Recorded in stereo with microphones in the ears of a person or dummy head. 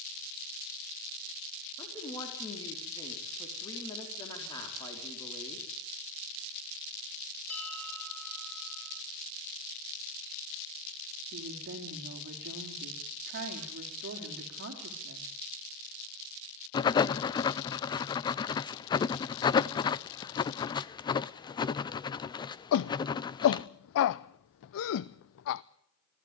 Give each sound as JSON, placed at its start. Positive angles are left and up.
{"t": 1.8, "sound": "a woman speaking", "side_deg": 25, "distance_m": 3.5}
{"t": 7.5, "sound": "a bell", "side_deg": 10, "distance_m": 6.0}
{"t": 11.3, "sound": "a woman speaking", "side_deg": -50, "distance_m": 3.5}
{"t": 16.7, "sound": "writing", "side_deg": 25, "distance_m": 0.5}
{"t": 22.7, "sound": "a shout", "side_deg": 65, "distance_m": 0.5}